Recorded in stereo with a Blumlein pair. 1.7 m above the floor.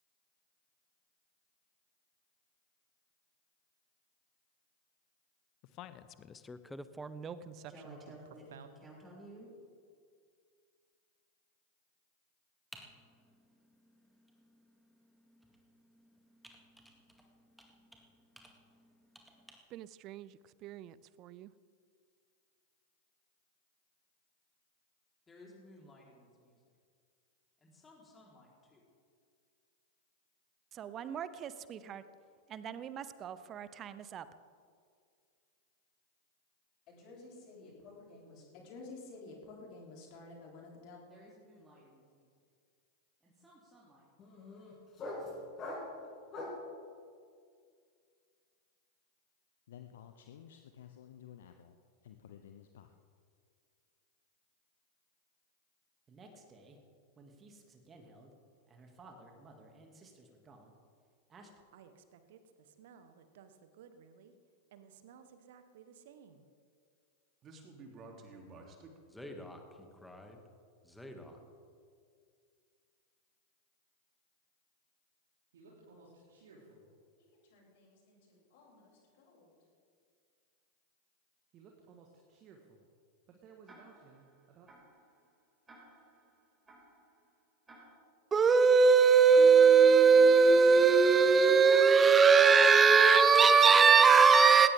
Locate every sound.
5.6 s a man speaking: 40° left, 1.1 m; by 8.7 s 60° right, 1.4 m
7.7 s a woman speaking: 20° right, 6.5 m
12.7 s typing on a keyboard: 5° right, 2 m
19.7 s a woman speaking: 40° right, 0.5 m
25.3 s a woman speaking: 15° left, 4.5 m
30.7 s a woman speaking: 30° right, 0.8 m
36.9 s a woman speaking: 35° left, 8.5 m
38.5 s a woman speaking: 45° left, 3 m
41.1 s a woman speaking: 15° right, 3 m
44.2 s a dog barking: 30° left, 6 m
49.7 s a man speaking: 60° left, 0.9 m
56.1 s a man speaking: 25° right, 2.5 m
61.7 s a woman speaking: 55° right, 1.4 m
67.4 s a man speaking: 30° right, 3 m
69.1 s a man speaking: straight ahead, 2.5 m
75.5 s a man speaking: 60° right, 3 m
77.2 s a woman speaking: 55° left, 7.5 m
81.5 s a man speaking: 35° right, 1.8 m
83.7 s ticking: 15° right, 6 m
88.3 s a scream: 20° right, 1.0 m